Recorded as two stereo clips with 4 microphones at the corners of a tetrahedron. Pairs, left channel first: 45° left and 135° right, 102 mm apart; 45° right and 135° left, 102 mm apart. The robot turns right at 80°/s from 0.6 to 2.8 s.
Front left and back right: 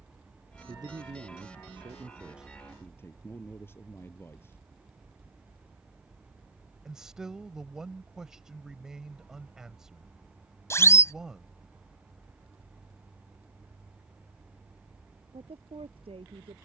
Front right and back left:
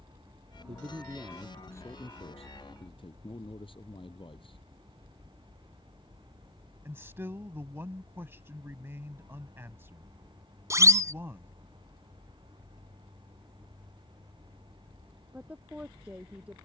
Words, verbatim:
He didn't lie, certain first. He'd take no notice of my advice. And still the one question remained unanswered. Who won? But the fourth day he departed.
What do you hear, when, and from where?
0.7 s a man speaking: 170° left; by 4.6 s 20° right
6.8 s a man speaking: 150° left
10.7 s a siren: 95° left
15.3 s a woman speaking: 150° right